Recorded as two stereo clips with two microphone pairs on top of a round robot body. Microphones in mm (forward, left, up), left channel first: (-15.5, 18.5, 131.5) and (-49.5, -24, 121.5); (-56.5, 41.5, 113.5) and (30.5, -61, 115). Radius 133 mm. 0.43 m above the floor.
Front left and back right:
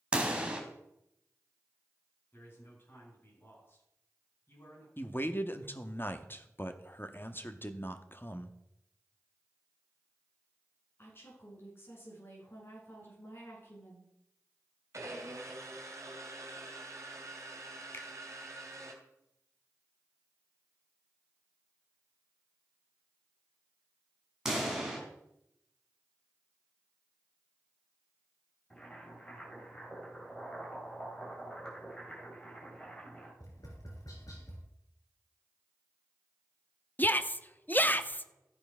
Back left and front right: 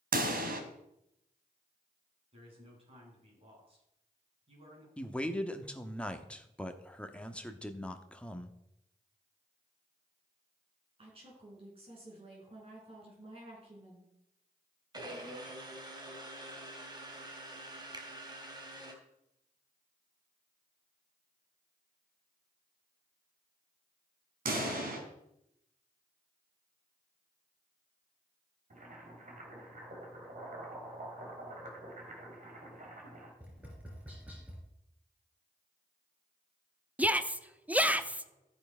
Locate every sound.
0.1 s a pop: 60° right, 1.2 m
2.3 s a man speaking: straight ahead, 6 m
5.0 s a man speaking: 60° left, 1.0 m
11.0 s a woman speaking: straight ahead, 5.5 m
14.9 s a blender: 110° right, 2.5 m
17.9 s a finger snap: 5° left, 1.7 m
24.4 s a pop: 50° right, 3.5 m
28.7 s boiling: 30° right, 3.5 m
33.4 s tapping: 30° left, 3 m
37.0 s a shout: 15° left, 0.9 m